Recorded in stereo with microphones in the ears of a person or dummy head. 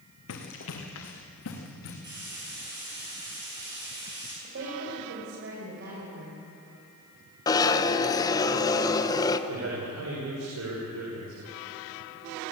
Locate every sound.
0.3 s running footsteps: 70° left (ahead or behind), 3.5 m
2.0 s frying: 15° right (ahead or behind), 7.5 m
4.4 s a woman speaking: 65° right (ahead or behind), 6 m
7.5 s a zipper: 15° left (ahead or behind), 1.0 m
9.5 s a man speaking: 80° right, 4 m